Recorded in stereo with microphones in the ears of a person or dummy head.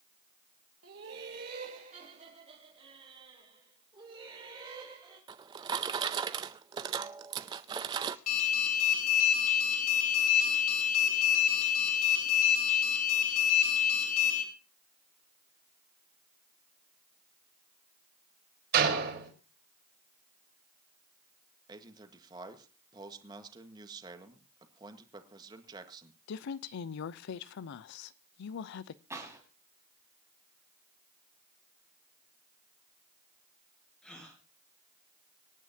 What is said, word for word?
eighteen thirty-five, Postmaster in New Salem, appointed by President Jackson. Different in your fate from us. You will have a...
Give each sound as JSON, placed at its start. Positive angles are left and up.
{"t": 0.8, "sound": "laughter", "side_deg": -75, "distance_m": 1.6}
{"t": 5.3, "sound": "a drawer", "side_deg": -25, "distance_m": 0.5}
{"t": 8.3, "sound": "an alarm", "side_deg": 55, "distance_m": 7.5}
{"t": 18.7, "sound": "a door slam", "side_deg": -65, "distance_m": 4.5}
{"t": 21.7, "sound": "a man speaking", "side_deg": -25, "distance_m": 1.6}
{"t": 26.3, "sound": "a woman speaking", "side_deg": 70, "distance_m": 0.7}
{"t": 29.1, "sound": "a gunshot", "side_deg": -20, "distance_m": 2.0}
{"t": 34.0, "sound": "a gasp", "side_deg": 5, "distance_m": 4.0}